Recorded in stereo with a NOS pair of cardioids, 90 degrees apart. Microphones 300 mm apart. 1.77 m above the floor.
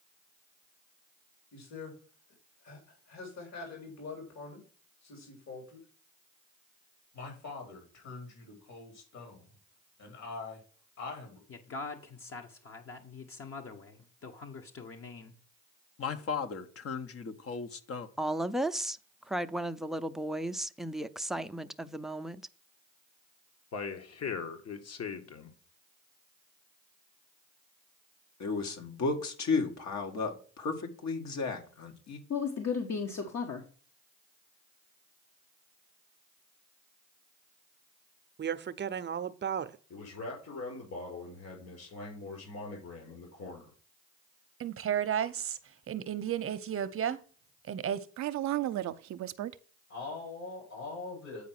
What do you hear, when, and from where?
1.5 s a man speaking: 65° left, 3.5 m
7.1 s a man speaking: 65° left, 5 m
11.5 s a man speaking: 45° left, 1.3 m
16.0 s a man speaking: 55° left, 1.1 m
18.2 s a woman speaking: straight ahead, 0.5 m
23.7 s a man speaking: 55° left, 1.8 m
28.4 s a man speaking: 65° left, 1.9 m
32.3 s a woman speaking: 55° left, 1.5 m
38.4 s a woman speaking: 35° right, 0.7 m
39.9 s a man speaking: 55° left, 6 m
44.6 s a woman speaking: 50° right, 0.9 m
48.2 s a woman speaking: 70° right, 0.7 m
49.9 s a man speaking: 70° left, 6.5 m